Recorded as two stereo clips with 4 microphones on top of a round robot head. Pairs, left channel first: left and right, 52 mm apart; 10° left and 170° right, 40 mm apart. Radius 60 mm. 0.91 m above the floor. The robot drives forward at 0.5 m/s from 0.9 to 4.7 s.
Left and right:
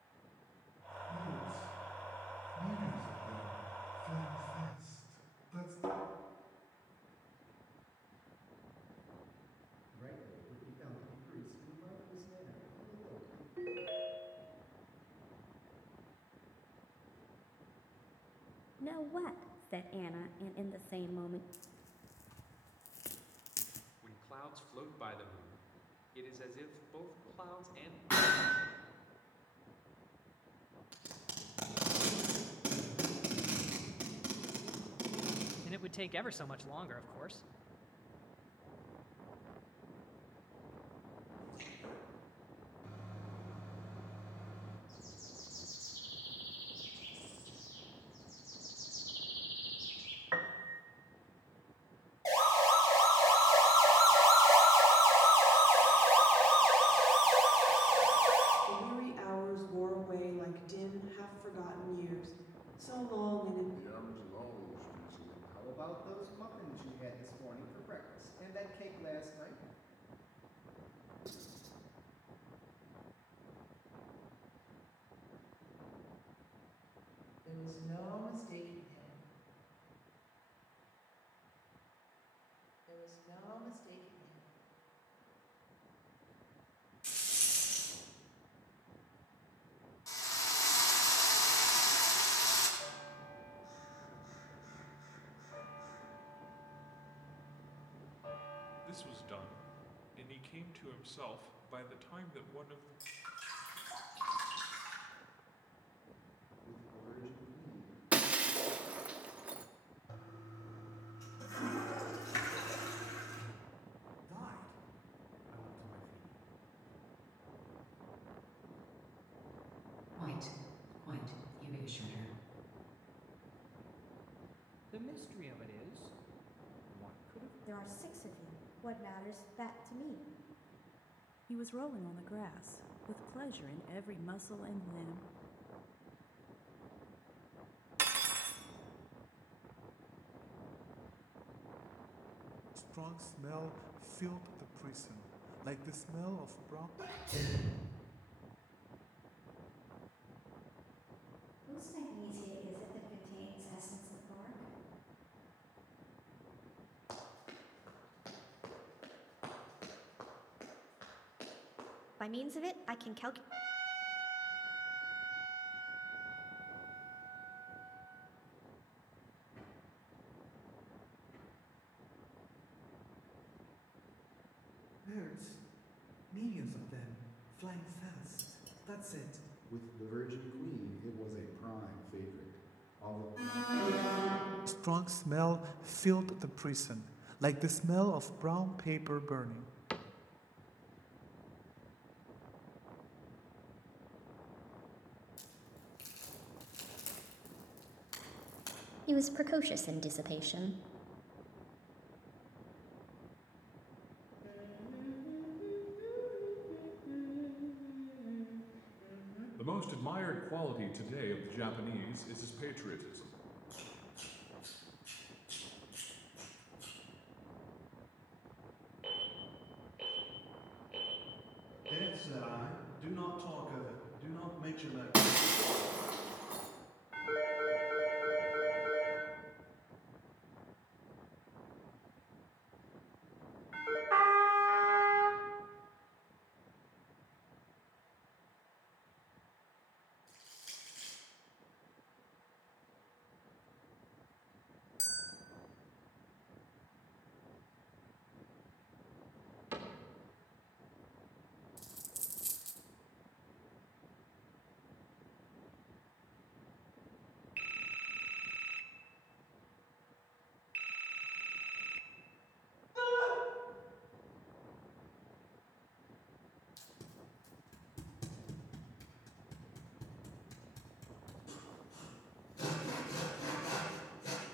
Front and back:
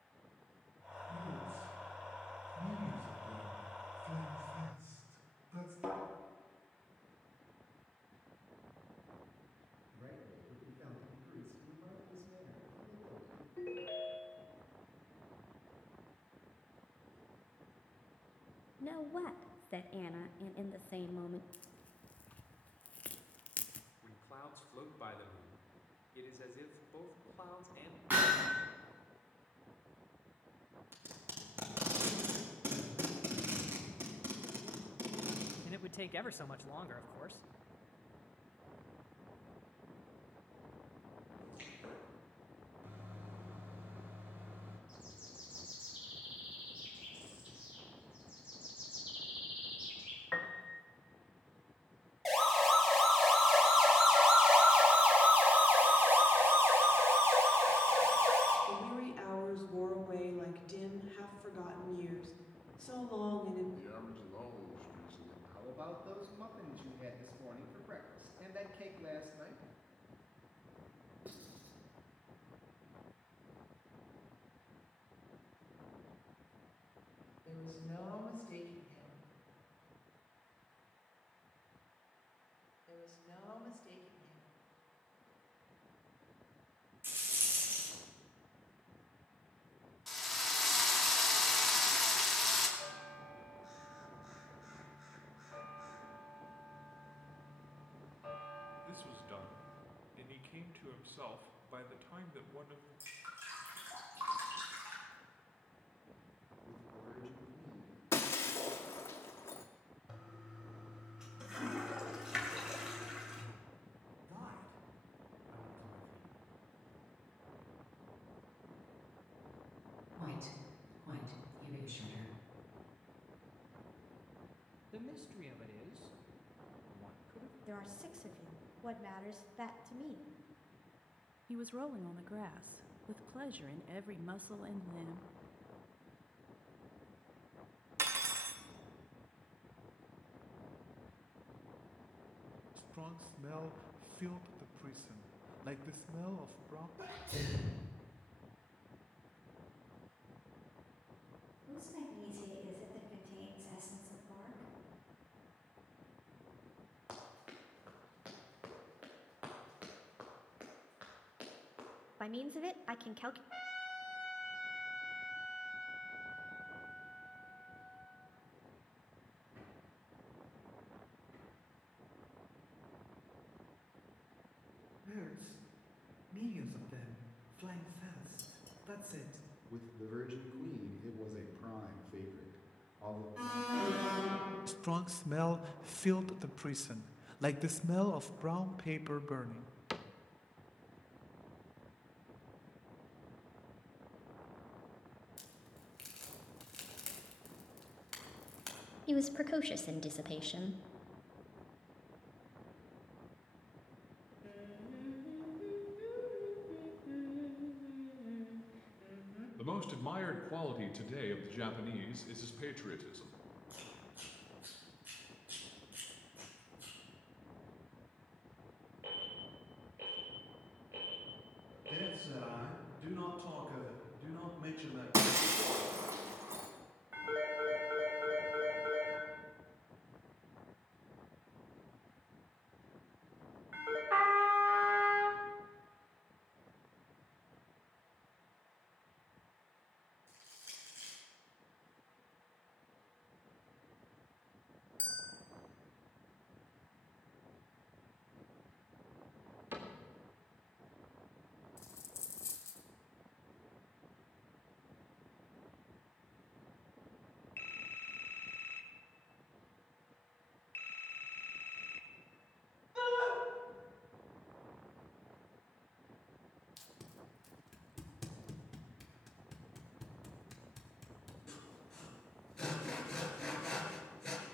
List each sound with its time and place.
1.1 s a man speaking: 175° left, 7.5 m
5.8 s a thud: 125° left, 7 m
9.9 s a man speaking: 160° right, 4 m
13.6 s a ringtone: 45° right, 1.5 m
18.8 s a woman speaking: 45° left, 0.6 m
21.5 s tearing paper: 65° left, 0.6 m
24.0 s a man speaking: 20° left, 1.7 m
28.1 s hammering: 150° left, 7.5 m
30.9 s tape being pulled: 155° right, 1.9 m
35.6 s a man speaking: 20° left, 0.5 m
41.4 s a pop: 145° left, 8.5 m
42.8 s a microwave: 155° left, 2.5 m
44.9 s a bird: 130° left, 6 m
50.3 s a piano: 60° right, 0.9 m
52.2 s a siren: 100° left, 3.5 m; by 58.6 s 160° right, 2.5 m
58.7 s a woman speaking: 80° left, 3 m
63.7 s a man speaking: 70° left, 2.5 m
65.5 s a man speaking: 140° left, 1.7 m
71.2 s writing: 115° right, 1.6 m
77.5 s a woman speaking: 55° left, 3.5 m
82.9 s a woman speaking: 80° left, 3.5 m
87.0 s a rattle: 165° left, 3.5 m
90.1 s a drill: 100° left, 2.5 m
92.8 s a bell: 110° left, 2 m
98.8 s a man speaking: straight behind, 1.3 m
103.0 s dripping: 170° left, 5 m
106.6 s a man speaking: 95° left, 3 m
108.1 s breaking glass: 25° right, 0.5 m
110.1 s a toilet flushing: 115° left, 2.5 m
114.3 s a man speaking: 135° right, 2.5 m
120.2 s a woman speaking: 175° left, 8.5 m
124.9 s a man speaking: 120° right, 0.9 m
127.7 s a woman speaking: 120° left, 1.6 m
131.5 s a woman speaking: 140° left, 0.6 m
138.0 s cutlery clinking: 145° right, 0.5 m
142.8 s a man speaking: 115° right, 0.7 m
147.0 s a sneeze: 145° right, 2.5 m
151.7 s a woman speaking: 145° left, 3.5 m
157.1 s running footsteps: 125° left, 4 m; by 161.9 s 140° left, 6.5 m
162.2 s a woman speaking: straight behind, 0.7 m
163.5 s a trumpet: 80° right, 1.0 m
169.6 s a drawer: 145° left, 8 m
175.0 s a man speaking: 140° left, 2.5 m
178.4 s dishes clattering: 30° right, 1.3 m
179.7 s a man speaking: 125° left, 3 m
183.4 s an alarm: 125° left, 5.5 m
184.7 s a man speaking: 85° right, 0.5 m
189.9 s a cupboard door: 110° left, 0.6 m
195.4 s a crack: 90° left, 2.5 m
199.1 s a woman speaking: 65° right, 0.7 m
204.4 s singing: 85° left, 2 m
209.6 s a man speaking: 65° left, 1.3 m
213.7 s chewing: 150° left, 4.5 m
219.0 s an alarm: 175° right, 7 m
221.9 s a man speaking: 155° left, 6 m
225.1 s breaking glass: 160° right, 1.2 m
227.1 s a phone ringing: 155° left, 3.5 m
234.1 s a trumpet: 130° right, 1.7 m
240.3 s crushing: straight behind, 9 m
245.0 s a bell: 55° left, 0.9 m
249.7 s a cupboard door: 140° right, 2 m
251.8 s a dropped coin: straight ahead, 1.1 m
257.6 s a phone ringing: 25° right, 0.7 m
262.9 s a shout: 120° left, 6.5 m
266.8 s tape being pulled: 100° left, 2 m
271.5 s sawing: 85° left, 3 m